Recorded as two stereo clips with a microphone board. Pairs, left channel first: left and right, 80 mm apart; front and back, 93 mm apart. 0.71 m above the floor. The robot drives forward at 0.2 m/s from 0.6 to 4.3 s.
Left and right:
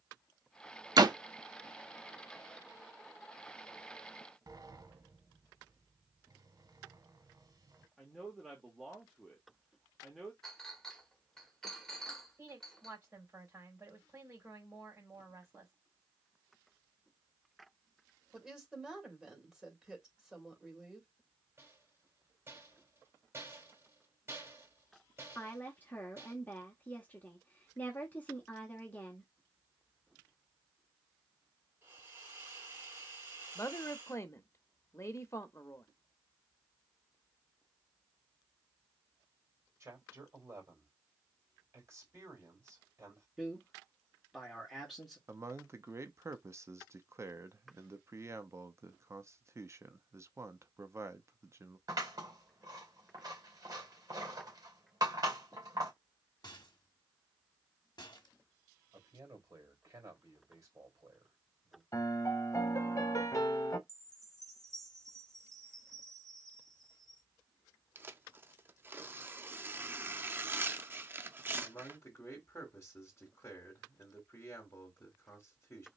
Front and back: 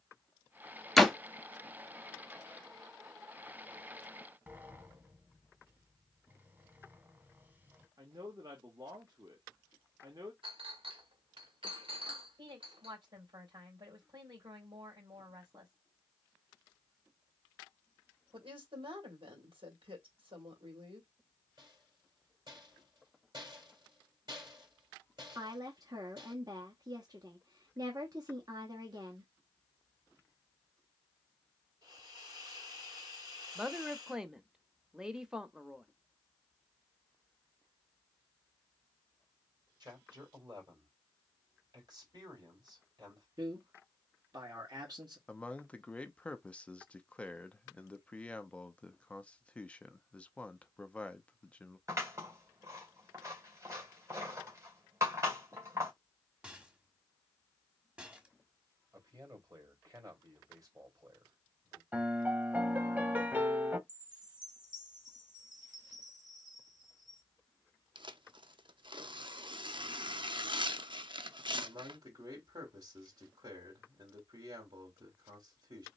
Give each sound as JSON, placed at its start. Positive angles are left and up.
{"t": 1.0, "sound": "a door slam", "azimuth_deg": -90, "distance_m": 0.7}
{"t": 4.5, "sound": "a sliding door", "azimuth_deg": -115, "distance_m": 1.0}
{"t": 8.0, "sound": "a man speaking", "azimuth_deg": 180, "distance_m": 1.2}
{"t": 10.4, "sound": "a clink", "azimuth_deg": 175, "distance_m": 1.2}
{"t": 12.4, "sound": "a woman speaking", "azimuth_deg": -155, "distance_m": 3.0}
{"t": 18.3, "sound": "a woman speaking", "azimuth_deg": -175, "distance_m": 2.5}
{"t": 21.6, "sound": "a rattle", "azimuth_deg": -145, "distance_m": 3.5}
{"t": 25.4, "sound": "a woman speaking", "azimuth_deg": 150, "distance_m": 1.1}
{"t": 31.8, "sound": "a hiss", "azimuth_deg": -145, "distance_m": 3.5}
{"t": 33.5, "sound": "a woman speaking", "azimuth_deg": 100, "distance_m": 0.7}
{"t": 39.8, "sound": "a man speaking", "azimuth_deg": -140, "distance_m": 3.5}
{"t": 43.4, "sound": "a man speaking", "azimuth_deg": 180, "distance_m": 1.6}
{"t": 45.3, "sound": "a man speaking", "azimuth_deg": -70, "distance_m": 0.6}
{"t": 51.9, "sound": "scissors", "azimuth_deg": -125, "distance_m": 2.5}
{"t": 56.4, "sound": "a rattle", "azimuth_deg": 105, "distance_m": 1.1}
{"t": 58.9, "sound": "a man speaking", "azimuth_deg": -135, "distance_m": 3.0}
{"t": 61.9, "sound": "a piano", "azimuth_deg": 115, "distance_m": 0.7}
{"t": 63.9, "sound": "a chime", "azimuth_deg": 170, "distance_m": 1.3}
{"t": 68.0, "sound": "tearing paper", "azimuth_deg": -150, "distance_m": 0.5}
{"t": 71.6, "sound": "a man speaking", "azimuth_deg": 145, "distance_m": 2.0}